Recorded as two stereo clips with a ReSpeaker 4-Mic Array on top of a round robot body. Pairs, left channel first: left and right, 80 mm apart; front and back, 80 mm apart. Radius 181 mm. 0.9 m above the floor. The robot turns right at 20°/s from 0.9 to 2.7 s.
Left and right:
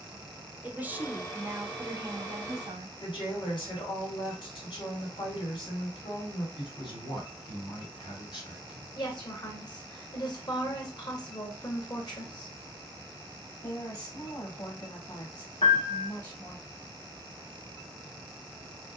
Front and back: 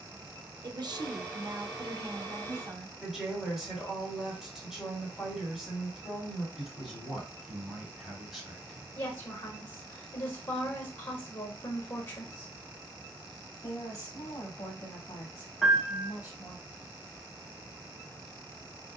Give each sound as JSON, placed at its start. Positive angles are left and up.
{"t": 0.6, "sound": "a woman speaking", "azimuth_deg": -155, "distance_m": 0.9}
{"t": 3.0, "sound": "a woman speaking", "azimuth_deg": 95, "distance_m": 3.0}
{"t": 6.6, "sound": "a man speaking", "azimuth_deg": 90, "distance_m": 3.0}
{"t": 8.9, "sound": "a woman speaking", "azimuth_deg": 60, "distance_m": 2.0}
{"t": 13.6, "sound": "a woman speaking", "azimuth_deg": 55, "distance_m": 2.0}
{"t": 15.6, "sound": "a piano", "azimuth_deg": 80, "distance_m": 0.6}